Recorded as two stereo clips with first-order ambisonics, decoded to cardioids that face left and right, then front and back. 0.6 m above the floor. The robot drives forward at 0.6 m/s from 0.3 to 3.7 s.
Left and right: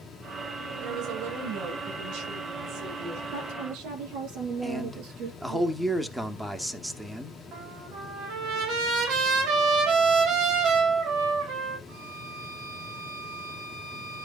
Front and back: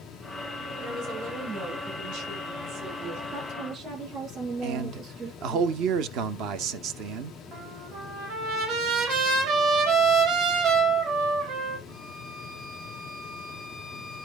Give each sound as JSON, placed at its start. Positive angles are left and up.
{"t": 0.8, "sound": "a woman speaking", "azimuth_deg": -130, "distance_m": 6.0}
{"t": 3.3, "sound": "a woman speaking", "azimuth_deg": -115, "distance_m": 8.0}
{"t": 4.6, "sound": "a man speaking", "azimuth_deg": 175, "distance_m": 0.8}
{"t": 7.5, "sound": "a trumpet", "azimuth_deg": -140, "distance_m": 4.5}
{"t": 11.9, "sound": "a violin", "azimuth_deg": -115, "distance_m": 5.5}